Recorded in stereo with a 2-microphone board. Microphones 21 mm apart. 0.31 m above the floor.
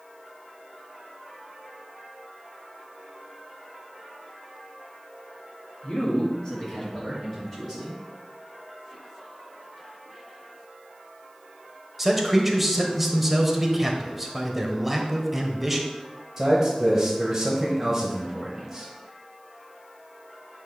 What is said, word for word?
You, said the caterpillar contemptuously. Such creatures sentence themselves to be captives by their lack of ambition. Besides this, there is something else of importance.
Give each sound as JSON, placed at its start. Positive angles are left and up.
{"t": 5.8, "sound": "a man speaking", "side_deg": 55, "distance_m": 2.0}
{"t": 12.0, "sound": "a man speaking", "side_deg": -10, "distance_m": 1.0}
{"t": 16.4, "sound": "a man speaking", "side_deg": -20, "distance_m": 1.1}